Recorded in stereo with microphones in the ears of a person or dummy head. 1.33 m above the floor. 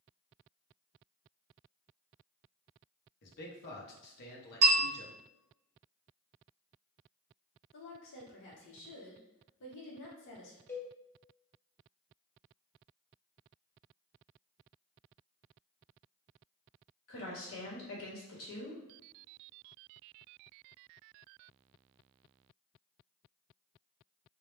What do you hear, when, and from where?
3.2 s a man speaking: 60° left (ahead or behind), 0.7 m
4.6 s a bell: 45° right (ahead or behind), 0.7 m
7.7 s a woman speaking: 60° left (ahead or behind), 0.8 m
10.7 s a cowbell: 15° left (ahead or behind), 0.9 m
17.1 s a woman speaking: 80° left, 1.0 m